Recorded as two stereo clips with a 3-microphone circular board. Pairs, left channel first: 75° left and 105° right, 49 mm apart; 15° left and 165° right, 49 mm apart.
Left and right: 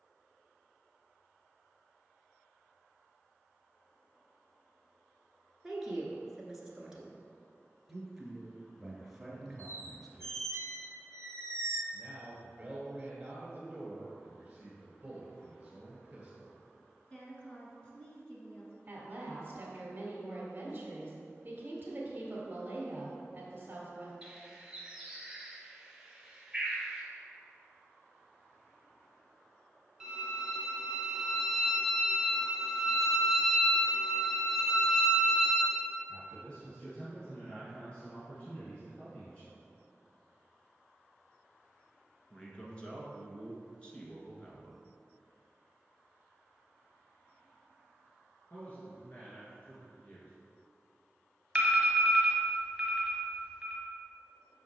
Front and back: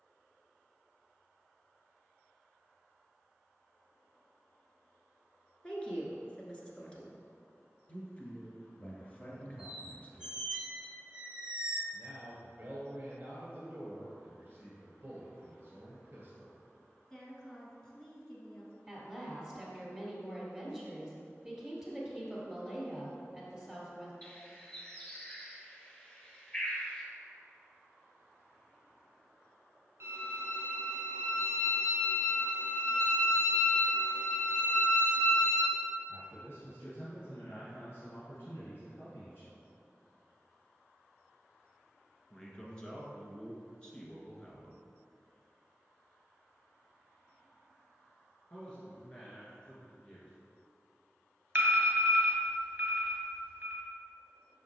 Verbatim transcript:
"Thank you," said Missus Thornton. You feel like a frightened cop next day. Now, Bell ran out of the door and received a bullet from his own pistol. "Santa Claus, please give me a l—" At last, after many more adventures, they came to the Cave of Malaya at the southwest. After this, Mister Templeton and I found some opportunity to help each other. When he comes out, we'll see what will happen. How is the man after thirty years?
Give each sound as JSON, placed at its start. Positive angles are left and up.
{"t": 5.6, "sound": "a woman speaking", "azimuth_deg": -30, "distance_m": 1.2}
{"t": 7.9, "sound": "a man speaking", "azimuth_deg": -20, "distance_m": 1.5}
{"t": 9.6, "sound": "a squeak", "azimuth_deg": -95, "distance_m": 0.8}
{"t": 11.9, "sound": "a man speaking", "azimuth_deg": -175, "distance_m": 1.5}
{"t": 17.1, "sound": "a woman speaking", "azimuth_deg": 80, "distance_m": 1.4}
{"t": 18.9, "sound": "a woman speaking", "azimuth_deg": -75, "distance_m": 1.5}
{"t": 24.2, "sound": "a bird", "azimuth_deg": -40, "distance_m": 1.4}
{"t": 30.0, "sound": "a violin", "azimuth_deg": 175, "distance_m": 1.7}
{"t": 36.1, "sound": "a man speaking", "azimuth_deg": 25, "distance_m": 2.0}
{"t": 42.3, "sound": "a man speaking", "azimuth_deg": 60, "distance_m": 1.1}
{"t": 48.5, "sound": "a man speaking", "azimuth_deg": 75, "distance_m": 1.6}
{"t": 51.5, "sound": "an alarm", "azimuth_deg": -165, "distance_m": 1.5}